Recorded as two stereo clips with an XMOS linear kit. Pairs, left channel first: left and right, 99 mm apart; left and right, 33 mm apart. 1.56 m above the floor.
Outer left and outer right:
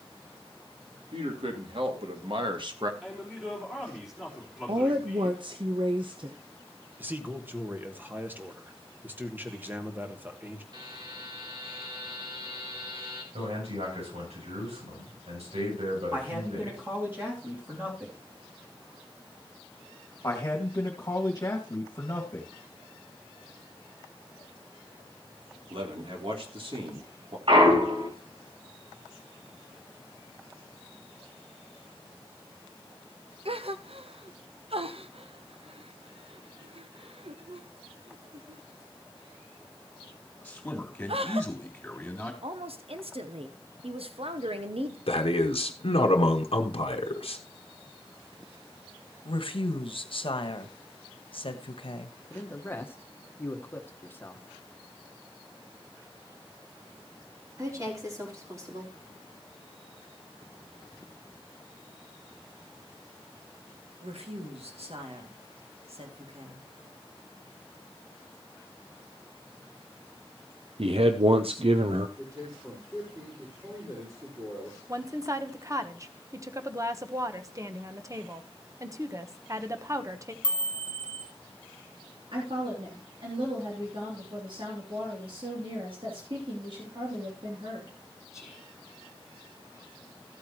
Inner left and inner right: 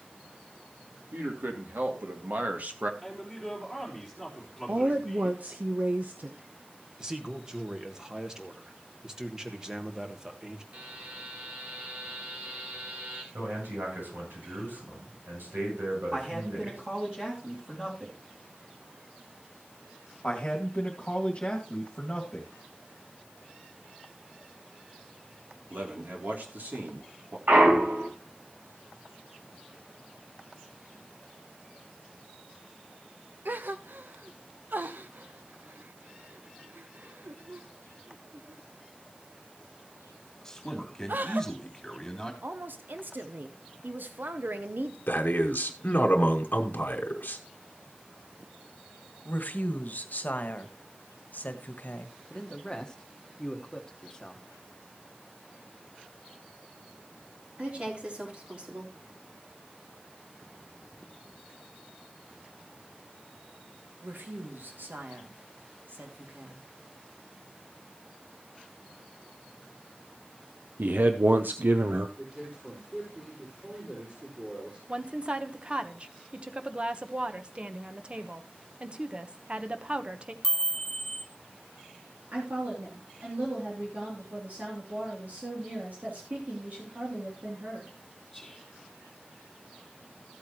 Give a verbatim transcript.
Peter couldn't help but admire Scrap. I'm the leader of armies, not of plundering. All at once he raised it. You see gold jewelry of the highest order. The student should examine that of the ancient. So Antiochus went to Jerusalem and stayed there but I hadn't been a college athlete for nothing. I hadn't been a college athlete for nothing. Levin had watched the scene. A swimmer can easily carry a knot. Almost instantly, he was floundering and need. That is, not among umpires. Refuse, sire, said Fouquet. But in the rest, you equipped yourself. I wish eggs as soon as possible. Refuse, sire, said Fouquet. He had once given her. It takes from fifteen to twenty minutes to boil. Once inside of the cottage, he took up a glass of water standing on the table, and to this added a powder taste. I followed him, and little had we gone before the sound of water was so near us that speaking we should hardly have been heard.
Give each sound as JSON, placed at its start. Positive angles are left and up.
{"t": 1.1, "sound": "a man speaking", "side_deg": -75, "distance_m": 3.0}
{"t": 3.0, "sound": "a man speaking", "side_deg": -5, "distance_m": 4.0}
{"t": 4.7, "sound": "a woman speaking", "side_deg": -55, "distance_m": 0.8}
{"t": 7.0, "sound": "a man speaking", "side_deg": -20, "distance_m": 1.5}
{"t": 10.7, "sound": "a buzzer", "side_deg": -45, "distance_m": 4.0}
{"t": 13.3, "sound": "a man speaking", "side_deg": -80, "distance_m": 8.0}
{"t": 16.1, "sound": "a man speaking", "side_deg": -20, "distance_m": 3.0}
{"t": 20.2, "sound": "a man speaking", "side_deg": 25, "distance_m": 2.0}
{"t": 25.7, "sound": "a man speaking", "side_deg": -60, "distance_m": 3.0}
{"t": 27.5, "sound": "a clunk", "side_deg": -60, "distance_m": 3.0}
{"t": 33.5, "sound": "a gasp", "side_deg": -65, "distance_m": 0.7}
{"t": 40.4, "sound": "a man speaking", "side_deg": 15, "distance_m": 3.0}
{"t": 42.4, "sound": "a woman speaking", "side_deg": -70, "distance_m": 0.8}
{"t": 45.1, "sound": "a man speaking", "side_deg": 60, "distance_m": 1.0}
{"t": 49.2, "sound": "a woman speaking", "side_deg": 55, "distance_m": 1.3}
{"t": 52.3, "sound": "a man speaking", "side_deg": 20, "distance_m": 1.4}
{"t": 57.6, "sound": "a woman speaking", "side_deg": -35, "distance_m": 3.5}
{"t": 64.0, "sound": "a woman speaking", "side_deg": -75, "distance_m": 2.5}
{"t": 70.8, "sound": "a man speaking", "side_deg": -65, "distance_m": 0.6}
{"t": 72.2, "sound": "a man speaking", "side_deg": -35, "distance_m": 5.0}
{"t": 74.9, "sound": "a woman speaking", "side_deg": -30, "distance_m": 1.0}
{"t": 80.4, "sound": "a chime", "side_deg": -10, "distance_m": 3.0}
{"t": 82.3, "sound": "a woman speaking", "side_deg": -55, "distance_m": 3.0}
{"t": 88.3, "sound": "whispering", "side_deg": -10, "distance_m": 4.0}